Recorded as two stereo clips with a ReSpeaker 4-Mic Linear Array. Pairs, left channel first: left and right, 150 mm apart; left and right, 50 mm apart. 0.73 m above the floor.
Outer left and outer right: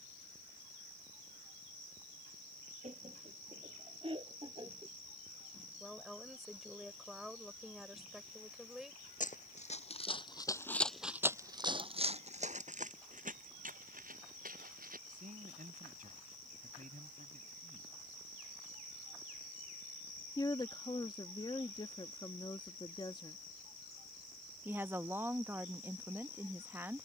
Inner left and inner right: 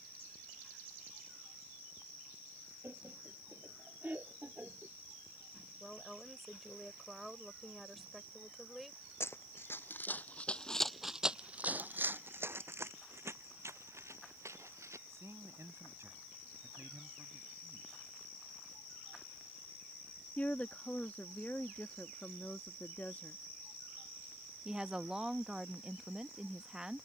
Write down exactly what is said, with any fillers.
Well, Ellen, said Julia Cloud, looking at her speculatively. Seeing the infant Jack had made him forget peace. Here the colors are very different from those of the desert. He has a long garden implement in his hand,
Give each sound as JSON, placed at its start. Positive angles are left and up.
{"t": 2.8, "sound": "laughter", "side_deg": -50}
{"t": 5.8, "sound": "a woman speaking", "side_deg": -5}
{"t": 9.2, "sound": "running footsteps", "side_deg": 60}
{"t": 15.1, "sound": "a man speaking", "side_deg": -65}
{"t": 20.4, "sound": "a woman speaking", "side_deg": 30}
{"t": 24.6, "sound": "a woman speaking", "side_deg": -15}